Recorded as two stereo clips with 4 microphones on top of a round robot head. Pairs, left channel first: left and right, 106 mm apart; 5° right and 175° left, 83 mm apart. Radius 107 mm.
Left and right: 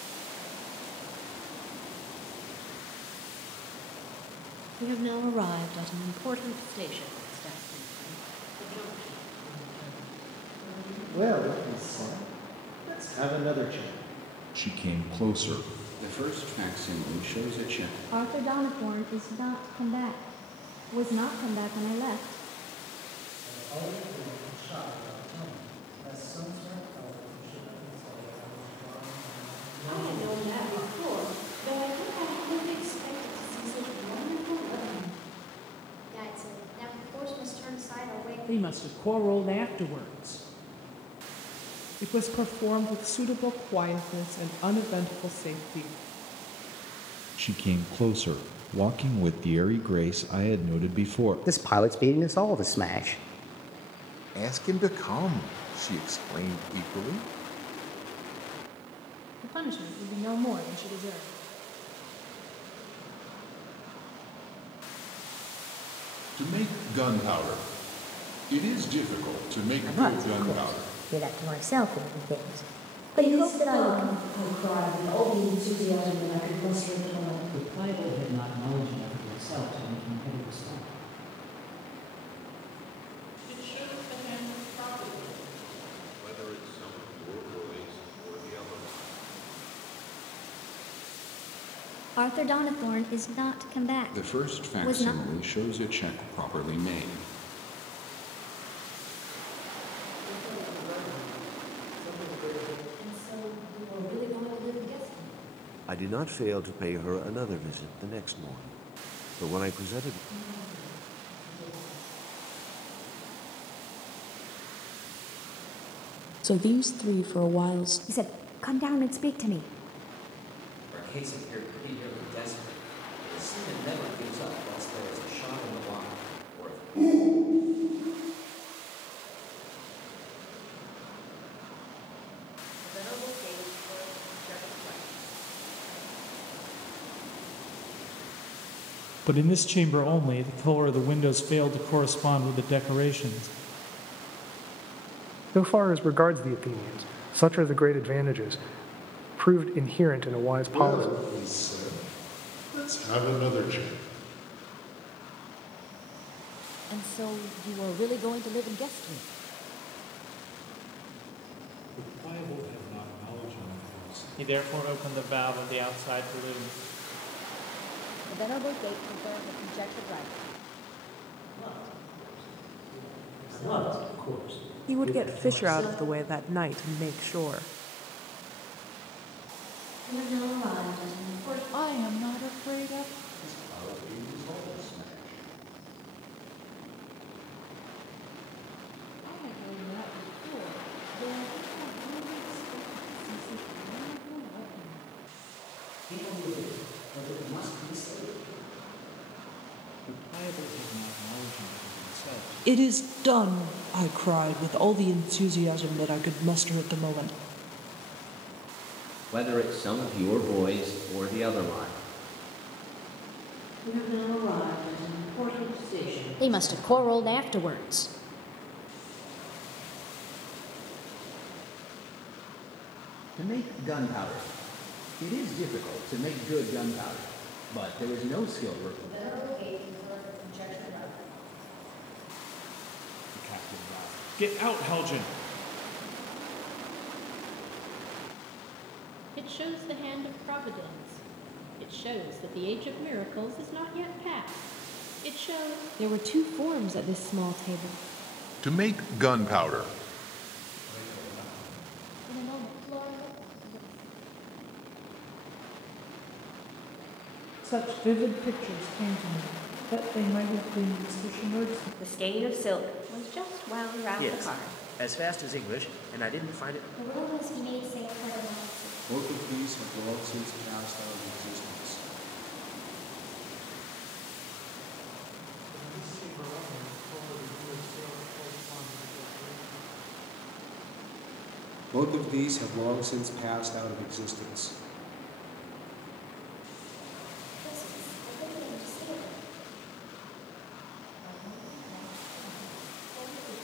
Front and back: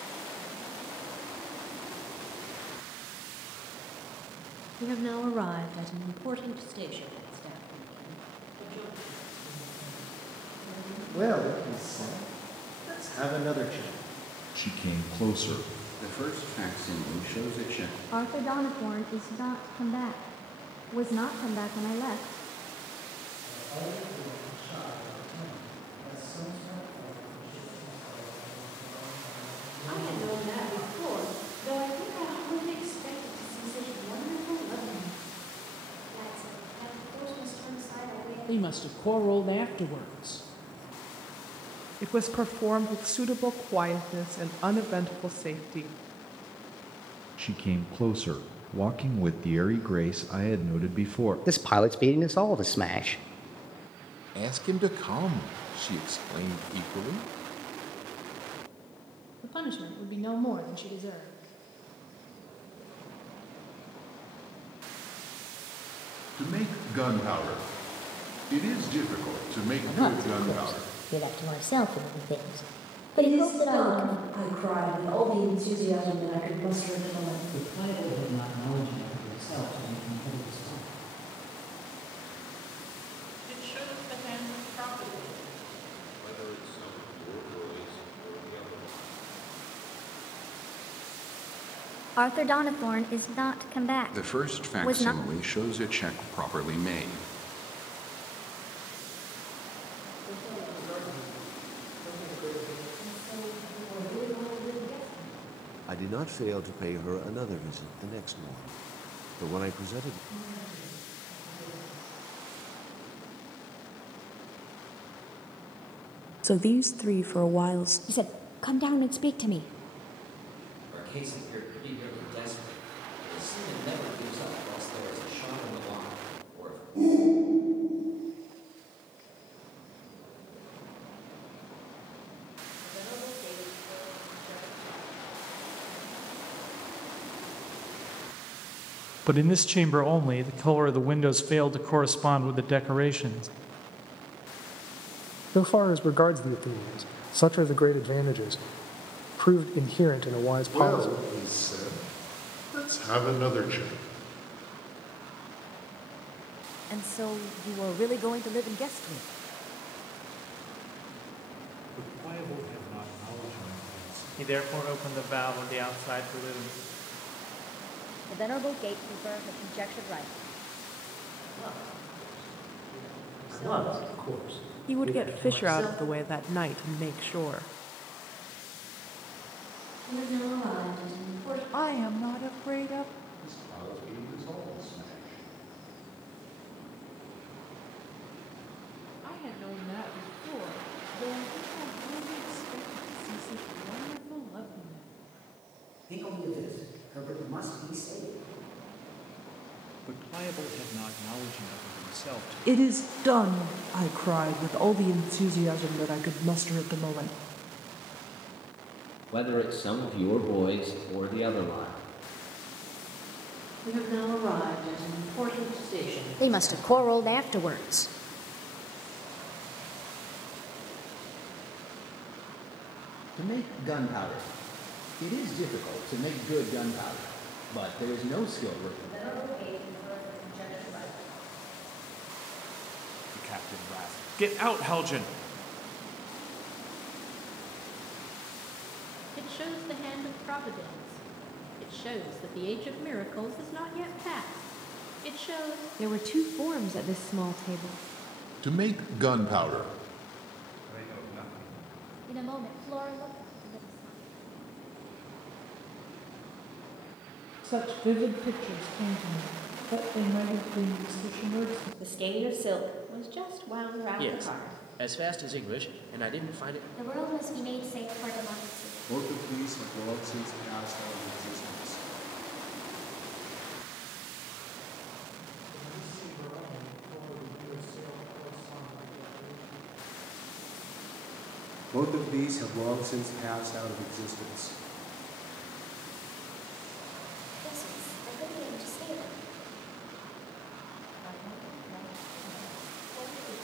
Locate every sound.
4.8 s a woman speaking: 80° right, 1.5 m; by 12.1 s 160° left, 7 m
11.1 s a man speaking: 100° right, 2 m
14.6 s a man speaking: 40° right, 1.9 m
16.0 s a man speaking: 70° right, 2.5 m
18.1 s a woman speaking: 65° right, 1.3 m
23.4 s a man speaking: 150° right, 6 m
29.9 s a woman speaking: 100° right, 6 m
36.1 s a woman speaking: 175° right, 5 m
38.5 s a woman speaking: 20° left, 0.9 m
42.0 s a woman speaking: 95° left, 0.8 m
47.4 s a man speaking: 110° right, 0.5 m
51.5 s a man speaking: 60° left, 0.6 m
54.4 s a man speaking: 150° left, 0.8 m
59.4 s a woman speaking: 35° right, 2 m
66.4 s a man speaking: 110° right, 2.5 m
69.9 s a woman speaking: 25° right, 1.5 m
73.2 s a woman speaking: 125° left, 5 m
77.5 s a man speaking: 40° right, 3.5 m
83.5 s a woman speaking: 90° left, 9 m
86.2 s a man speaking: 10° left, 4.5 m
92.2 s a woman speaking: 65° left, 0.9 m
94.1 s a man speaking: 75° left, 1.7 m
100.3 s a man speaking: 105° right, 4 m
103.0 s a woman speaking: 80° right, 6.5 m
105.9 s a man speaking: 150° right, 0.8 m
110.3 s a woman speaking: 150° right, 7.5 m
116.4 s a woman speaking: 55° left, 0.8 m
118.1 s a woman speaking: 20° left, 0.5 m
120.9 s a man speaking: 155° left, 5 m
127.0 s a shout: 165° right, 7.5 m
132.8 s a woman speaking: 165° left, 4 m
139.3 s a man speaking: 95° left, 0.6 m
145.6 s a man speaking: 15° right, 0.6 m
150.7 s a man speaking: 65° left, 3 m
156.9 s a woman speaking: 55° left, 0.8 m
162.0 s a man speaking: 115° left, 4 m
164.4 s a man speaking: 70° right, 1.6 m
168.3 s a woman speaking: 65° left, 0.8 m
171.4 s a woman speaking: 90° left, 8 m
173.5 s a woman speaking: 105° left, 3.5 m
174.9 s a woman speaking: 50° right, 0.7 m
180.1 s a woman speaking: 140° right, 9 m
181.7 s a woman speaking: 45° left, 1.1 m
183.4 s a man speaking: 110° right, 6.5 m
189.2 s a woman speaking: 85° left, 2.5 m
196.1 s a man speaking: 115° left, 10 m
200.1 s a man speaking: 80° left, 2 m
202.7 s a woman speaking: 120° right, 1.0 m
209.3 s a man speaking: 5° right, 1.5 m
213.8 s a woman speaking: 90° left, 3.5 m
216.4 s a woman speaking: 45° left, 1.0 m
223.4 s a man speaking: 30° left, 1.7 m
229.0 s a woman speaking: 80° right, 8 m
233.3 s a man speaking: 85° left, 1.3 m
239.4 s a woman speaking: 90° right, 1.4 m
246.0 s a woman speaking: 90° right, 0.8 m
248.6 s a man speaking: 175° right, 1.1 m
250.9 s a man speaking: 115° left, 7.5 m
252.3 s a woman speaking: 90° left, 1.6 m
257.6 s a woman speaking: 155° left, 2 m
262.0 s a woman speaking: 170° left, 3 m
264.2 s a man speaking: 155° left, 1.5 m
267.0 s a woman speaking: 75° left, 9.5 m
269.1 s a man speaking: 60° right, 2.5 m
275.7 s a man speaking: 165° right, 4 m
281.9 s a man speaking: 120° right, 2 m
287.6 s a woman speaking: 85° left, 5.5 m
291.2 s a woman speaking: 70° left, 7.5 m